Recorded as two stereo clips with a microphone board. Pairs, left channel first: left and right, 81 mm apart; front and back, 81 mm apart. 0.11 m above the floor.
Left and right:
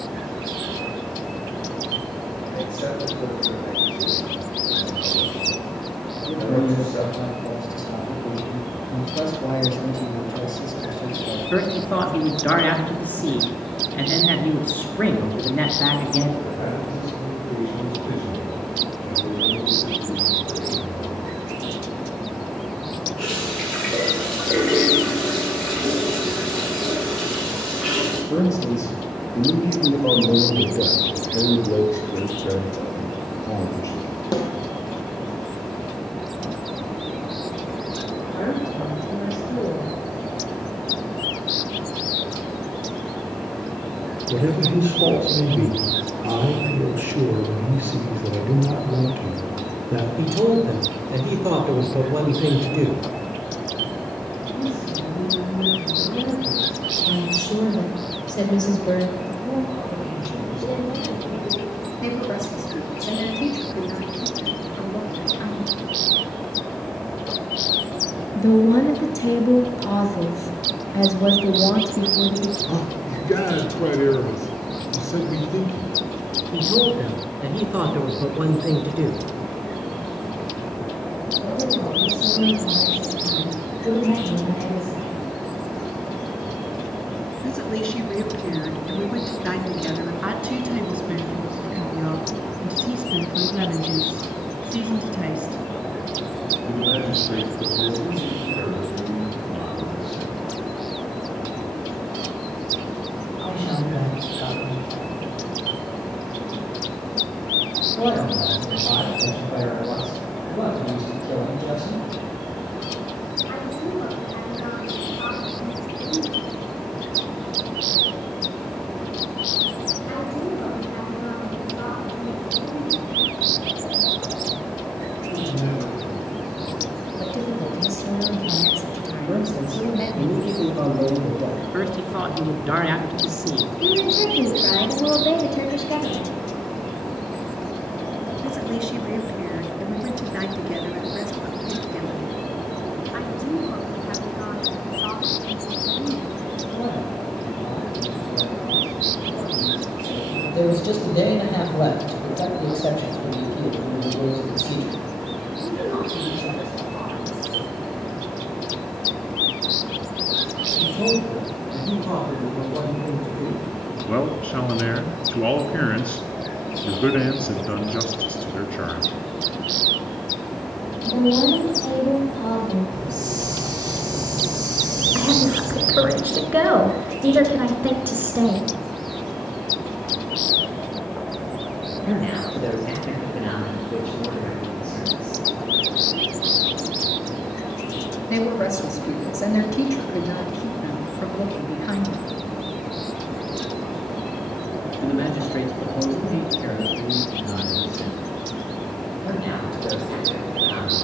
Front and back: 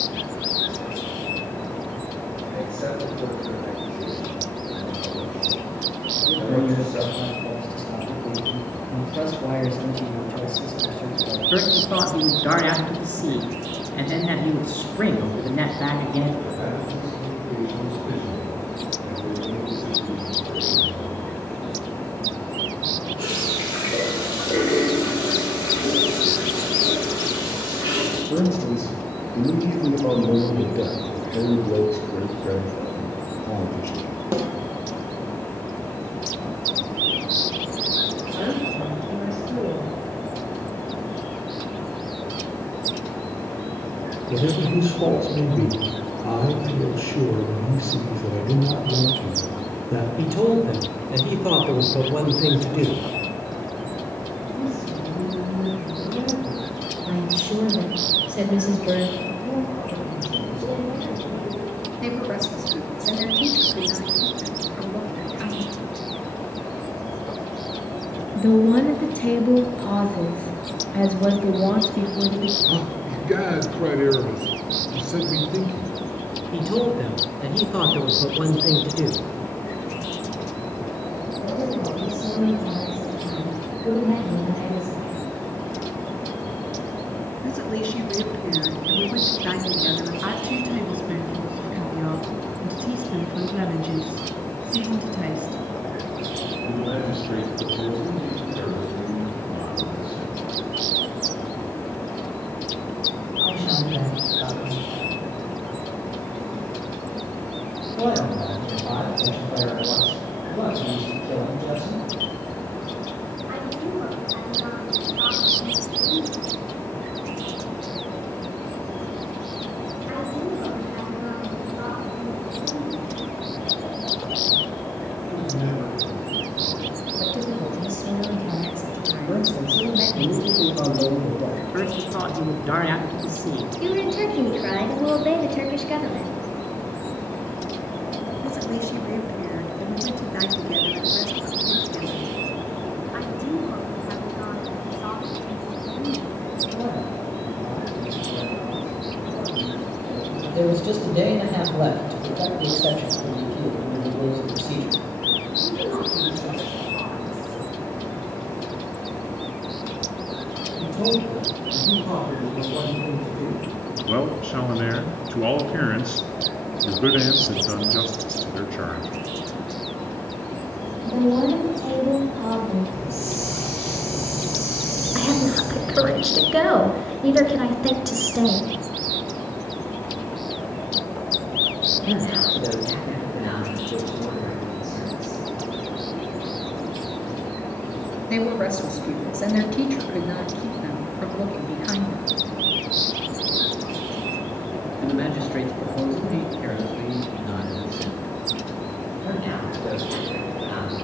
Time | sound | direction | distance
2.5 | a man speaking | 75° left | 6.5 m
6.2 | a man speaking | 70° left | 2.5 m
11.5 | a man speaking | 45° left | 1.9 m
16.4 | a man speaking | 105° left | 5.5 m
23.2 | a running tap | 5° left | 6.5 m
28.3 | a man speaking | 50° left | 2.5 m
34.3 | a snare drum | 125° left | 1.5 m
38.3 | a woman speaking | 130° left | 6 m
44.3 | a man speaking | 30° right | 2 m
50.2 | a man speaking | 45° right | 1.7 m
54.5 | a woman speaking | 50° left | 5 m
57.1 | a woman speaking | 110° left | 3 m
59.1 | a man speaking | 5° left | 3.5 m
60.6 | a woman speaking | 60° left | 4.5 m
62.0 | a woman speaking | 80° left | 1.9 m
68.3 | a woman speaking | 65° left | 1.5 m
72.7 | a man speaking | 110° left | 1.5 m
76.5 | a man speaking | 60° right | 1.1 m
81.4 | a woman speaking | 30° left | 4.5 m
87.4 | a woman speaking | 30° left | 1.3 m
90.2 | a woman speaking | 140° right | 1.2 m
96.7 | a man speaking | straight ahead | 4 m
103.4 | a man speaking | 90° left | 7.5 m
108.0 | a man speaking | 55° left | 5 m
113.5 | a woman speaking | 110° left | 6.5 m
120.1 | a woman speaking | 125° left | 2.5 m
125.2 | a man speaking | 65° left | 7 m
127.2 | a woman speaking | 130° left | 2 m
129.3 | a man speaking | 15° right | 3 m
131.7 | a man speaking | 25° right | 1.1 m
133.8 | a woman speaking | 80° left | 2 m
138.4 | a woman speaking | 20° right | 1.3 m
143.1 | a woman speaking | 35° left | 1.4 m
146.7 | a man speaking | 125° left | 5 m
150.5 | a man speaking | 115° left | 3.5 m
155.6 | a woman speaking | 25° left | 4.5 m
160.8 | a man speaking | 25° left | 6.5 m
164.1 | a man speaking | 50° left | 1.1 m
171.1 | a woman speaking | 120° left | 4 m
172.9 | a hiss | 55° right | 2.5 m
175.2 | a woman speaking | 100° right | 1.1 m
182.0 | a man speaking | 15° left | 2 m
188.3 | a woman speaking | 70° left | 1.7 m
195.0 | a man speaking | 70° left | 2 m
199.2 | a man speaking | 65° left | 4.5 m